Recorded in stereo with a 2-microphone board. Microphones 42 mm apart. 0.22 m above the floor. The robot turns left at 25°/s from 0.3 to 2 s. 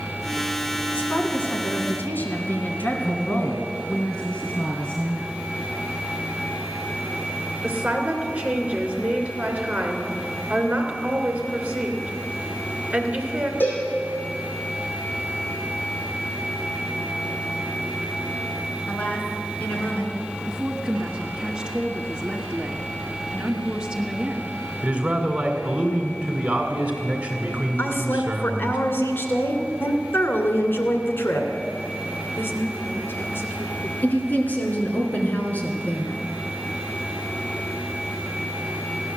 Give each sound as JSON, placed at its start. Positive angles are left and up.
{"t": 0.9, "sound": "a woman speaking", "side_deg": 30, "distance_m": 2.5}
{"t": 3.0, "sound": "a woman speaking", "side_deg": 30, "distance_m": 1.5}
{"t": 7.6, "sound": "a woman speaking", "side_deg": -25, "distance_m": 3.0}
{"t": 13.6, "sound": "a cowbell", "side_deg": 50, "distance_m": 5.5}
{"t": 18.9, "sound": "a woman speaking", "side_deg": 35, "distance_m": 3.0}
{"t": 20.5, "sound": "a woman speaking", "side_deg": -20, "distance_m": 1.5}
{"t": 24.8, "sound": "a man speaking", "side_deg": -20, "distance_m": 1.9}
{"t": 27.8, "sound": "a woman speaking", "side_deg": 55, "distance_m": 2.0}
{"t": 32.4, "sound": "a woman speaking", "side_deg": 60, "distance_m": 2.0}
{"t": 34.0, "sound": "a woman speaking", "side_deg": 40, "distance_m": 2.5}